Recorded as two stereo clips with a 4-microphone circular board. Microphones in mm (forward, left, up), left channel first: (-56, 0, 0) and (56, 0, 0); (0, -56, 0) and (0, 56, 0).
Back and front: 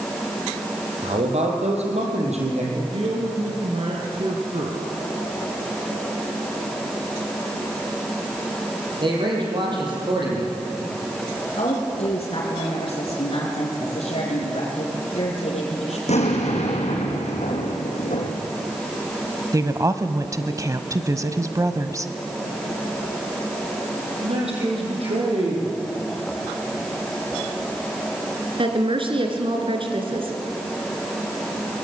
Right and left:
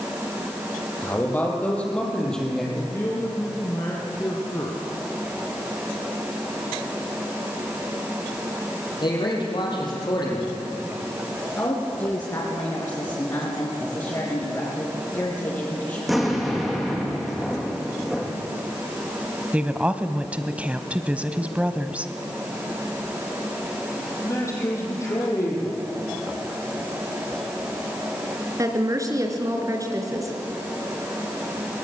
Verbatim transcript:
How about those companies who make a deal with you to market your fruit? They arrange watches accordingly. Oh, please stop bringing up system nonsense necessary and productive. Irritating conditions. David often went to the camp to visit his brothers. Master's betrayed. At the mercy of small prejudices.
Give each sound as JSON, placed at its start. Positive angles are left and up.
{"t": 1.0, "sound": "a man speaking", "azimuth_deg": -20, "distance_m": 5.5}
{"t": 2.7, "sound": "a man speaking", "azimuth_deg": -25, "distance_m": 3.5}
{"t": 9.0, "sound": "a man speaking", "azimuth_deg": -45, "distance_m": 8.0}
{"t": 11.6, "sound": "a woman speaking", "azimuth_deg": -150, "distance_m": 4.0}
{"t": 16.1, "sound": "an explosion", "azimuth_deg": 180, "distance_m": 4.5}
{"t": 19.5, "sound": "a woman speaking", "azimuth_deg": 20, "distance_m": 1.1}
{"t": 24.2, "sound": "a man speaking", "azimuth_deg": -25, "distance_m": 7.5}
{"t": 28.6, "sound": "a woman speaking", "azimuth_deg": 35, "distance_m": 3.0}